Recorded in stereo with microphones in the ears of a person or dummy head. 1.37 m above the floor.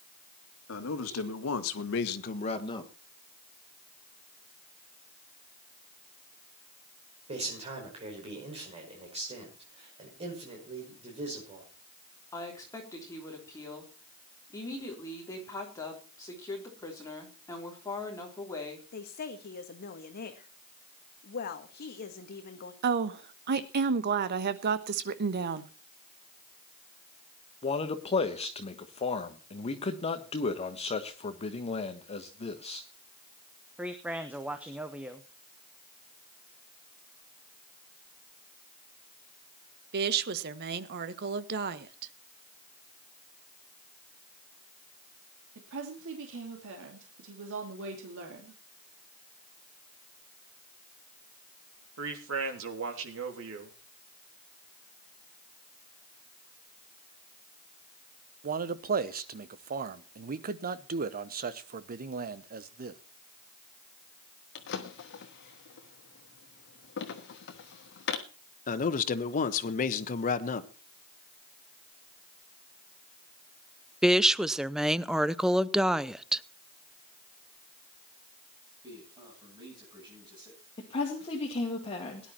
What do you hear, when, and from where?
0.7 s a man speaking: 65° left (ahead or behind), 2.5 m; by 2.9 s 20° left (ahead or behind), 1.8 m
7.3 s a man speaking: 30° right (ahead or behind), 6 m
12.3 s a woman speaking: 15° left (ahead or behind), 3.5 m
18.9 s a woman speaking: 50° left (ahead or behind), 1.6 m
22.8 s a woman speaking: 50° right (ahead or behind), 1.0 m
27.6 s a man speaking: 30° left (ahead or behind), 1.3 m
33.8 s a man speaking: 5° right (ahead or behind), 0.9 m
39.9 s a woman speaking: 60° right (ahead or behind), 1.4 m
45.5 s a woman speaking: 75° right (ahead or behind), 2.5 m
52.0 s a man speaking: 80° right, 3 m
58.4 s a man speaking: 40° right (ahead or behind), 0.9 m
64.5 s a drawer: 55° left (ahead or behind), 1.2 m
68.7 s a man speaking: 45° left (ahead or behind), 1.1 m
74.0 s a woman speaking: 5° right (ahead or behind), 0.5 m
78.8 s a man speaking: 20° right (ahead or behind), 9.5 m
80.8 s a woman speaking: 30° left (ahead or behind), 2.5 m